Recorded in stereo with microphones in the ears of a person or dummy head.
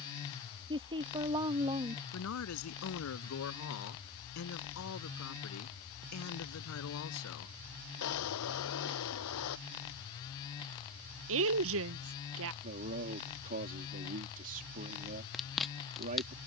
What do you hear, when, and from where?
0.7 s a woman speaking: 25° right (ahead or behind)
2.1 s a man speaking: 70° left (ahead or behind)
8.0 s a drawer: 85° left
11.3 s a woman speaking: 65° right (ahead or behind)
12.6 s a man speaking: 40° right (ahead or behind)
15.3 s chewing: centre (ahead or behind)